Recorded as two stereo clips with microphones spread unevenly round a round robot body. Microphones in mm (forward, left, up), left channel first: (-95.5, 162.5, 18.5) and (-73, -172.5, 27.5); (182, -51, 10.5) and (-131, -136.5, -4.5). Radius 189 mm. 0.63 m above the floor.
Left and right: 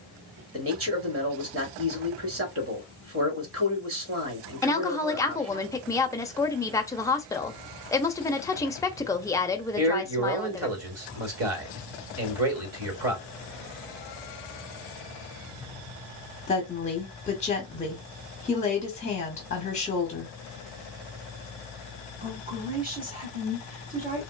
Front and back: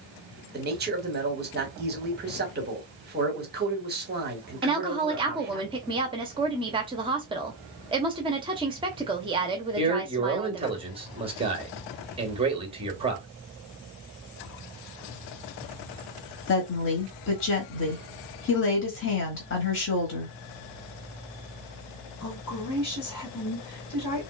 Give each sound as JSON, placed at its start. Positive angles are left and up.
{"t": 0.5, "sound": "a man speaking", "azimuth_deg": -120, "distance_m": 1.4}
{"t": 4.6, "sound": "a woman speaking", "azimuth_deg": 155, "distance_m": 0.6}
{"t": 9.8, "sound": "a man speaking", "azimuth_deg": -100, "distance_m": 1.5}
{"t": 16.5, "sound": "a woman speaking", "azimuth_deg": 40, "distance_m": 0.9}
{"t": 22.2, "sound": "a woman speaking", "azimuth_deg": -20, "distance_m": 1.8}